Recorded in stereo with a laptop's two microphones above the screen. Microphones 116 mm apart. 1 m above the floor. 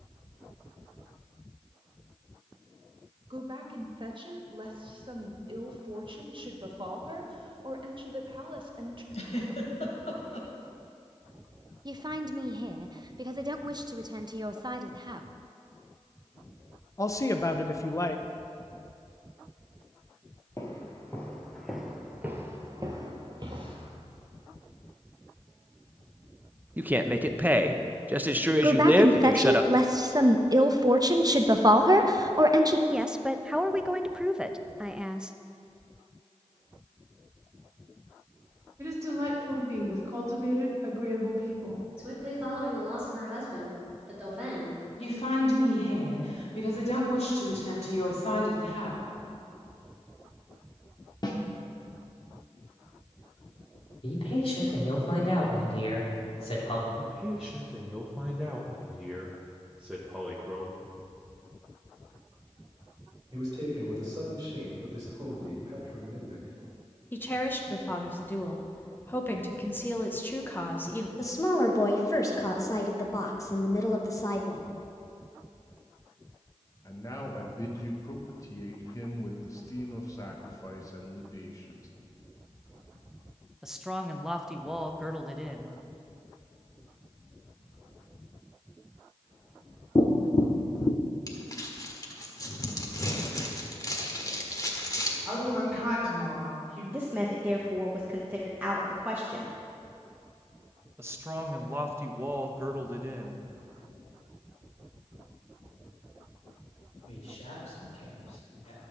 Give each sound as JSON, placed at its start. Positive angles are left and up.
{"t": 3.3, "sound": "a woman speaking", "side_deg": -45, "distance_m": 1.5}
{"t": 9.1, "sound": "a giggle", "side_deg": 70, "distance_m": 1.8}
{"t": 11.8, "sound": "a woman speaking", "side_deg": -35, "distance_m": 0.7}
{"t": 17.0, "sound": "a man speaking", "side_deg": 30, "distance_m": 0.5}
{"t": 20.6, "sound": "footsteps", "side_deg": 25, "distance_m": 1.3}
{"t": 26.8, "sound": "a man speaking", "side_deg": -15, "distance_m": 0.7}
{"t": 28.6, "sound": "a woman speaking", "side_deg": -35, "distance_m": 0.8}
{"t": 32.9, "sound": "a woman speaking", "side_deg": -5, "distance_m": 0.6}
{"t": 38.8, "sound": "a woman speaking", "side_deg": -25, "distance_m": 1.8}
{"t": 42.0, "sound": "a woman speaking", "side_deg": -10, "distance_m": 2.5}
{"t": 45.0, "sound": "a woman speaking", "side_deg": 65, "distance_m": 2.5}
{"t": 51.2, "sound": "a snare drum", "side_deg": 35, "distance_m": 0.9}
{"t": 54.0, "sound": "a man speaking", "side_deg": 55, "distance_m": 2.0}
{"t": 56.9, "sound": "a man speaking", "side_deg": -5, "distance_m": 1.2}
{"t": 63.3, "sound": "a man speaking", "side_deg": -30, "distance_m": 3.5}
{"t": 67.1, "sound": "a woman speaking", "side_deg": 20, "distance_m": 0.9}
{"t": 71.2, "sound": "a woman speaking", "side_deg": 30, "distance_m": 0.9}
{"t": 76.8, "sound": "a man speaking", "side_deg": 30, "distance_m": 1.1}
{"t": 83.6, "sound": "a man speaking", "side_deg": -5, "distance_m": 0.6}
{"t": 90.0, "sound": "tapping", "side_deg": 45, "distance_m": 0.8}
{"t": 91.3, "sound": "crumpling", "side_deg": 30, "distance_m": 1.5}
{"t": 95.2, "sound": "a woman speaking", "side_deg": -5, "distance_m": 4.0}
{"t": 96.9, "sound": "a woman speaking", "side_deg": -15, "distance_m": 0.7}
{"t": 101.0, "sound": "a man speaking", "side_deg": -20, "distance_m": 1.1}
{"t": 107.0, "sound": "a man speaking", "side_deg": 70, "distance_m": 3.0}